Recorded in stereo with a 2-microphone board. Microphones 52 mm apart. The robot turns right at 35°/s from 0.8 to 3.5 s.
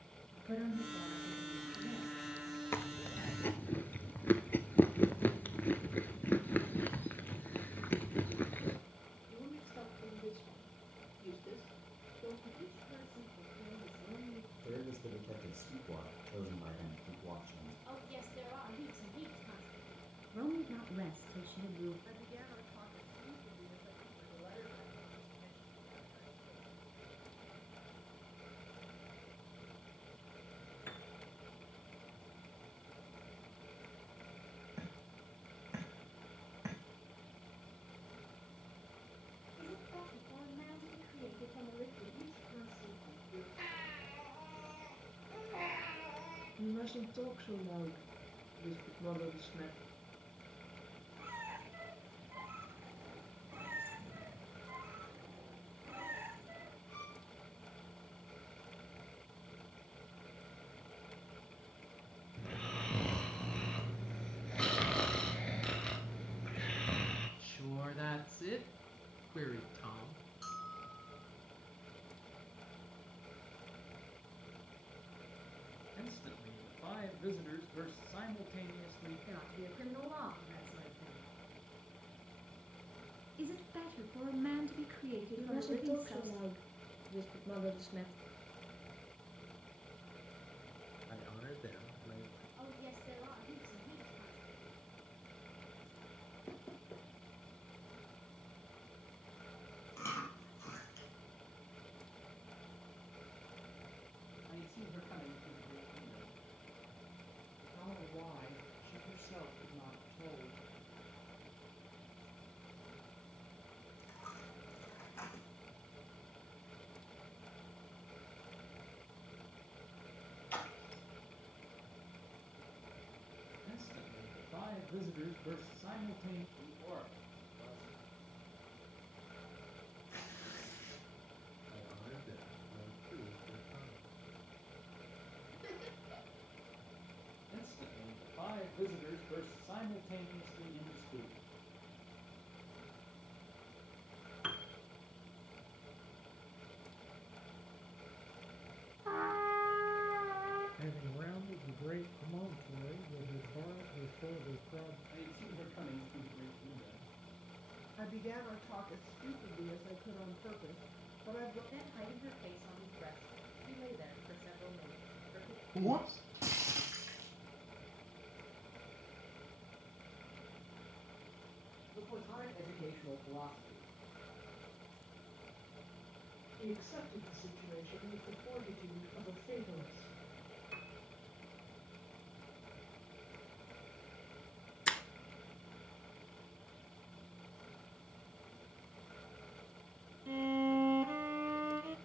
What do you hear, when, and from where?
0.3 s a woman speaking: 130° right, 2.5 m; by 2.1 s 80° right, 2.5 m
2.7 s chewing: 55° left (ahead or behind), 0.6 m; by 8.8 s 40° left (ahead or behind), 0.6 m
9.3 s a woman speaking: 35° left (ahead or behind), 2.5 m
12.4 s a woman speaking: 45° right (ahead or behind), 3.5 m
14.5 s a man speaking: 60° right (ahead or behind), 3 m
17.9 s a woman speaking: 20° right (ahead or behind), 3.5 m
20.3 s a woman speaking: 40° right (ahead or behind), 1.6 m
22.1 s a woman speaking: 45° right (ahead or behind), 1.5 m
24.2 s a man speaking: 60° left (ahead or behind), 6 m
30.9 s a piano: 45° left (ahead or behind), 0.7 m
34.8 s hammering: 75° right (ahead or behind), 3.5 m
39.6 s a woman speaking: 45° left (ahead or behind), 6 m
42.0 s a woman speaking: 70° left (ahead or behind), 6 m
43.6 s a baby crying: 10° left (ahead or behind), 4.5 m
46.6 s a woman speaking: 15° left (ahead or behind), 1.9 m
51.2 s a squeak: 45° right (ahead or behind), 0.7 m
56.9 s a violin: 70° left (ahead or behind), 3 m
62.4 s snoring: 15° left (ahead or behind), 1.2 m
67.4 s a woman speaking: 25° left (ahead or behind), 1.7 m
70.4 s a bell: centre (ahead or behind), 1.3 m
76.0 s a man speaking: 30° left (ahead or behind), 1.5 m
79.3 s a woman speaking: 35° right (ahead or behind), 1.7 m
83.4 s a woman speaking: 35° right (ahead or behind), 1.5 m
85.4 s a woman speaking: 10° right (ahead or behind), 1.8 m
91.1 s a man speaking: 40° left (ahead or behind), 1.3 m
92.6 s a woman speaking: 50° right (ahead or behind), 2.5 m
96.5 s knocking: 50° left (ahead or behind), 2.5 m
100.0 s chewing: 60° left (ahead or behind), 3.5 m
104.5 s a man speaking: 60° left (ahead or behind), 7 m
107.8 s a woman speaking: 45° left (ahead or behind), 2.5 m
113.9 s a dropped coin: 60° left (ahead or behind), 2.5 m
120.5 s a splash: 40° left (ahead or behind), 1.6 m
123.7 s a man speaking: 70° right (ahead or behind), 4 m
126.6 s a man speaking: 20° right (ahead or behind), 5.5 m
130.1 s tearing paper: 55° left (ahead or behind), 4.5 m
131.7 s a man speaking: 30° right (ahead or behind), 2 m
135.5 s laughter: 5° left (ahead or behind), 2.5 m
137.5 s a man speaking: 40° left (ahead or behind), 3.5 m
144.4 s a piano: 15° right (ahead or behind), 0.9 m
149.1 s a trumpet: 55° right (ahead or behind), 1.4 m
150.8 s a man speaking: 50° left (ahead or behind), 1.5 m
155.1 s a man speaking: 45° left (ahead or behind), 3 m
158.0 s a woman speaking: 40° left (ahead or behind), 1.7 m
161.7 s a woman speaking: 40° right (ahead or behind), 2.5 m
165.8 s breaking glass: 70° right (ahead or behind), 1.2 m
171.9 s a man speaking: 55° left (ahead or behind), 5.5 m
176.6 s a woman speaking: 40° left (ahead or behind), 6 m
180.7 s a piano: 55° right (ahead or behind), 3.5 m
184.9 s breaking glass: 20° left (ahead or behind), 0.5 m
190.3 s a violin: 50° right (ahead or behind), 0.5 m